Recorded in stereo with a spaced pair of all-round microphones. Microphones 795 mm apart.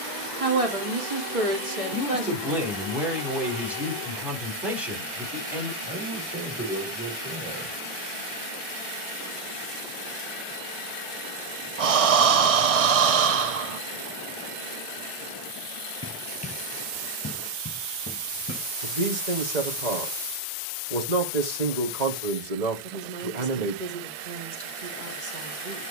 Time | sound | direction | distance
0.4 | a woman speaking | 45° right (ahead or behind) | 2.5 m
1.9 | a man speaking | centre (ahead or behind) | 4.5 m
5.8 | a man speaking | 15° right (ahead or behind) | 5.5 m
11.8 | breathing | 50° right (ahead or behind) | 0.6 m
16.0 | running footsteps | 5° left (ahead or behind) | 1.9 m
18.8 | a man speaking | 55° right (ahead or behind) | 2.0 m
22.8 | a woman speaking | 70° right (ahead or behind) | 2.5 m